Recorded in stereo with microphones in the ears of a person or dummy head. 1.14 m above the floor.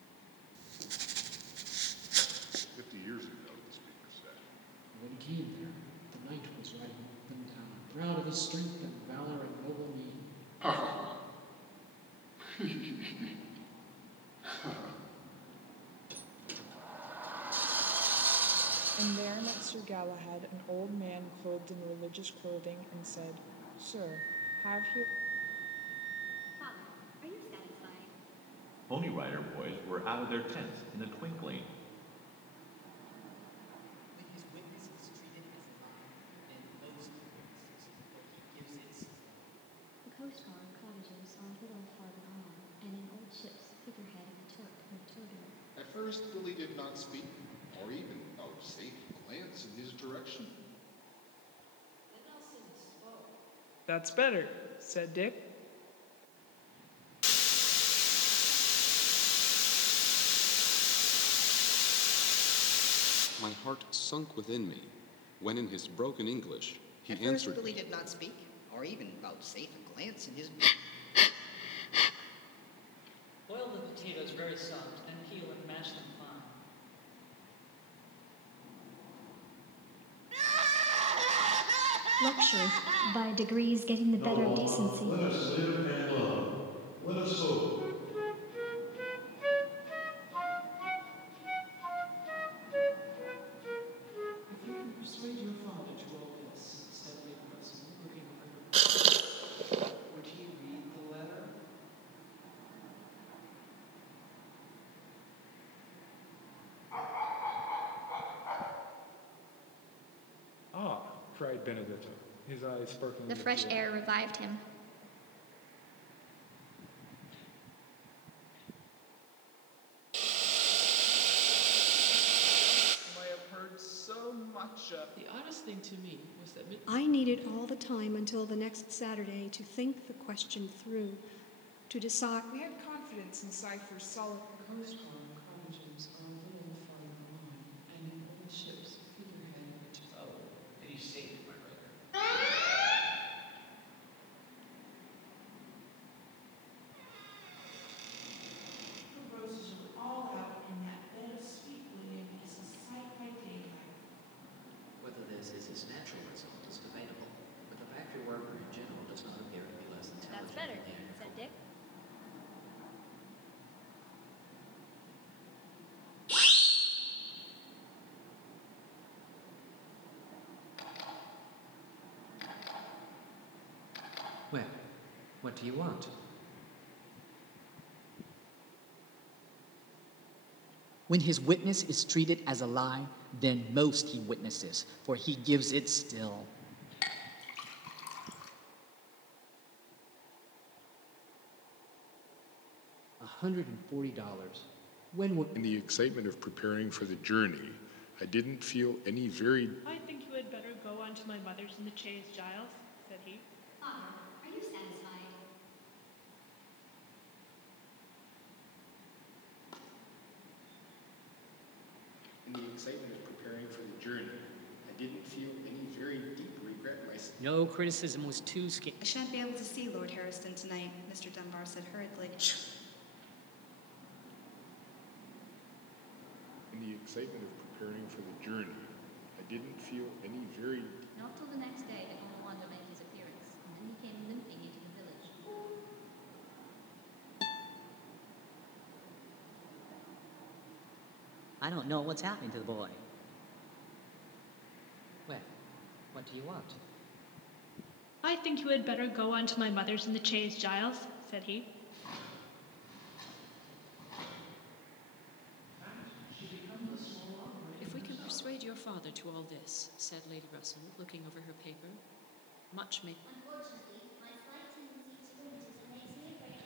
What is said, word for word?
Fifty years ago, the speaker said. When he came there, the knight was riding up and down, proud of his strength and valor and noble mien. And there met Sir Galahad, an old man clothed in religious clothing, and said, Sir, have you... Father, are you satisfied? Pony Rider boys were out of their tents in a twinkling. When his witness is treated as alive, then those witnesses, he gives its... The Coast Guard cottages are a little farther on, and an old ship's figurehead of a Turk in a turban. At first, Billy did not speak, or even vouchsafe a glance in his direction. Then Nelson spoke. That's better, said Dick. My heart sunk within me, when in his broken English, he At answered first, Billy did not speak, or even vouchsafe a glance in his... Boil the potatoes very soft, then peel and mash them fine. Luxury, by degrees getting the better of decency. Let us live and love. Let us hope. If you can persuade your father to all this, steadily pressing, looking for her, would he read the letter? Ah, cried Benedetto, his eyes sparkling. The fresh air revived him. I have heard so much of. The oddest thing to me was that... I needed all the time until the next Saturday to think the question through, to decide... We had confidence in Cypher's solid... Coast Guard cottages are a little farther on, and an old ship's figurehead which... Oh, and you saved my brother. The roses are all out in that bed of sweet william is a sight by daylight. Whether this is his natural result is debatable, but the factory worker in general does not appear to be less intelligent. That's better, said Dick. Well, what do you want? When his witness is treated as a lie, then most he witnesses, for he gives it still. A hundred and forty dollars. When will... In the excitement of preparing for the journey, I didn't feel any very... I think you had better go on to my mother's in the chaise, Giles, said he. Father, are you satisfied? In the excitement of preparing for the journey, I didn't feel any very deep regret myself. No criticism was too scary. I shan't be able to see Lord Harriston tonight, Mister Dunbar said hurriedly. In the excitement of preparing for the journey, I didn't feel any very... Not till the next day did Onawandah make his appearance, and then he came limping into the village. I don't know what's happening to the boy. Well, what do you want? I think you had better go on to my mother's in the chaise, Giles, said he. If we can persuade your father to all this, said Lady Russell, looking over her paper, much may... Unfortunately, my slight tendency to rheumatism makes me afraid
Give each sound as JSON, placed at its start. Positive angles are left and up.
{"t": 0.6, "sound": "writing", "side_deg": -60, "distance_m": 0.9}
{"t": 2.8, "sound": "a man speaking", "side_deg": -20, "distance_m": 2.0}
{"t": 4.9, "sound": "a man speaking", "side_deg": -55, "distance_m": 2.0}
{"t": 10.6, "sound": "laughter", "side_deg": -5, "distance_m": 2.5}
{"t": 16.1, "sound": "a sliding door", "side_deg": -10, "distance_m": 0.5}
{"t": 19.0, "sound": "a woman speaking", "side_deg": -40, "distance_m": 0.6}
{"t": 24.1, "sound": "a flute", "side_deg": 0, "distance_m": 9.0}
{"t": 26.6, "sound": "a woman speaking", "side_deg": -10, "distance_m": 2.5}
{"t": 28.9, "sound": "a man speaking", "side_deg": -10, "distance_m": 1.4}
{"t": 34.1, "sound": "a man speaking", "side_deg": -70, "distance_m": 5.0}
{"t": 40.0, "sound": "a woman speaking", "side_deg": 5, "distance_m": 1.9}
{"t": 45.8, "sound": "a man speaking", "side_deg": 30, "distance_m": 2.5}
{"t": 52.1, "sound": "a woman speaking", "side_deg": -35, "distance_m": 4.5}
{"t": 53.9, "sound": "a woman speaking", "side_deg": 45, "distance_m": 0.7}
{"t": 57.2, "sound": "a hiss", "side_deg": 60, "distance_m": 1.9}
{"t": 63.4, "sound": "a man speaking", "side_deg": 20, "distance_m": 0.6}
{"t": 67.1, "sound": "a man speaking", "side_deg": 50, "distance_m": 1.5}
{"t": 70.6, "sound": "breathing", "side_deg": 35, "distance_m": 0.5}
{"t": 73.5, "sound": "a man speaking", "side_deg": 45, "distance_m": 4.0}
{"t": 80.3, "sound": "crying", "side_deg": -35, "distance_m": 0.8}
{"t": 82.2, "sound": "a woman speaking", "side_deg": -10, "distance_m": 0.9}
{"t": 84.1, "sound": "a man speaking", "side_deg": 50, "distance_m": 5.5}
{"t": 87.8, "sound": "a flute", "side_deg": 0, "distance_m": 1.1}
{"t": 94.5, "sound": "a woman speaking", "side_deg": -10, "distance_m": 9.0}
{"t": 98.7, "sound": "a gasp", "side_deg": -35, "distance_m": 0.7}
{"t": 100.1, "sound": "a woman speaking", "side_deg": 0, "distance_m": 7.0}
{"t": 106.9, "sound": "a dog barking", "side_deg": 20, "distance_m": 5.0}
{"t": 110.7, "sound": "a man speaking", "side_deg": 40, "distance_m": 1.2}
{"t": 113.3, "sound": "a woman speaking", "side_deg": -50, "distance_m": 1.0}
{"t": 120.1, "sound": "boiling", "side_deg": -40, "distance_m": 0.7}
{"t": 123.1, "sound": "a woman speaking", "side_deg": 20, "distance_m": 1.9}
{"t": 125.2, "sound": "a woman speaking", "side_deg": -40, "distance_m": 1.7}
{"t": 126.9, "sound": "a woman speaking", "side_deg": 30, "distance_m": 0.6}
{"t": 132.5, "sound": "a woman speaking", "side_deg": 45, "distance_m": 1.5}
{"t": 134.5, "sound": "a woman speaking", "side_deg": -80, "distance_m": 5.5}
{"t": 140.1, "sound": "a man speaking", "side_deg": 5, "distance_m": 7.5}
{"t": 142.1, "sound": "an alarm", "side_deg": 60, "distance_m": 3.0}
{"t": 146.9, "sound": "a squeak", "side_deg": -65, "distance_m": 3.0}
{"t": 149.1, "sound": "a woman speaking", "side_deg": 50, "distance_m": 8.0}
{"t": 155.0, "sound": "a man speaking", "side_deg": -75, "distance_m": 4.5}
{"t": 160.3, "sound": "a woman speaking", "side_deg": 5, "distance_m": 1.3}
{"t": 166.3, "sound": "a siren", "side_deg": 10, "distance_m": 6.5}
{"t": 170.8, "sound": "an alarm clock", "side_deg": 60, "distance_m": 6.0}
{"t": 174.5, "sound": "a man speaking", "side_deg": -75, "distance_m": 1.0}
{"t": 181.1, "sound": "a man speaking", "side_deg": -25, "distance_m": 0.5}
{"t": 187.0, "sound": "a clink", "side_deg": 85, "distance_m": 2.0}
{"t": 193.2, "sound": "a man speaking", "side_deg": -25, "distance_m": 0.6}
{"t": 195.6, "sound": "a man speaking", "side_deg": 80, "distance_m": 0.6}
{"t": 199.8, "sound": "a woman speaking", "side_deg": 40, "distance_m": 1.2}
{"t": 203.8, "sound": "a woman speaking", "side_deg": 70, "distance_m": 9.5}
{"t": 209.7, "sound": "chopping", "side_deg": 20, "distance_m": 2.0}
{"t": 212.5, "sound": "a man speaking", "side_deg": 75, "distance_m": 3.0}
{"t": 217.4, "sound": "a man speaking", "side_deg": -60, "distance_m": 0.7}
{"t": 219.0, "sound": "a woman speaking", "side_deg": 60, "distance_m": 1.9}
{"t": 222.4, "sound": "a sneeze", "side_deg": 50, "distance_m": 2.5}
{"t": 226.7, "sound": "a man speaking", "side_deg": -45, "distance_m": 1.2}
{"t": 231.2, "sound": "a woman speaking", "side_deg": -65, "distance_m": 2.0}
{"t": 235.4, "sound": "a piano", "side_deg": 25, "distance_m": 3.5}
{"t": 237.4, "sound": "a guitar", "side_deg": 30, "distance_m": 0.8}
{"t": 241.6, "sound": "a man speaking", "side_deg": -15, "distance_m": 0.6}
{"t": 245.3, "sound": "a man speaking", "side_deg": -20, "distance_m": 1.2}
{"t": 248.2, "sound": "a woman speaking", "side_deg": 50, "distance_m": 0.9}
{"t": 251.9, "sound": "a drawer", "side_deg": 20, "distance_m": 4.5}
{"t": 255.6, "sound": "a woman speaking", "side_deg": -15, "distance_m": 7.0}
{"t": 257.8, "sound": "a woman speaking", "side_deg": 50, "distance_m": 1.0}
{"t": 263.2, "sound": "a woman speaking", "side_deg": -25, "distance_m": 5.5}